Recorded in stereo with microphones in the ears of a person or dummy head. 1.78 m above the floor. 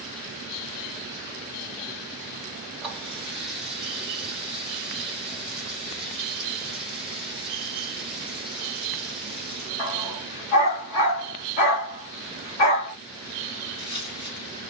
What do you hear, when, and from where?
2.8 s a running tap: 5° right (ahead or behind), 0.8 m
9.8 s a dog barking: 20° left (ahead or behind), 1.2 m
13.6 s footsteps: 30° left (ahead or behind), 1.9 m; by 14.6 s 15° left (ahead or behind), 1.7 m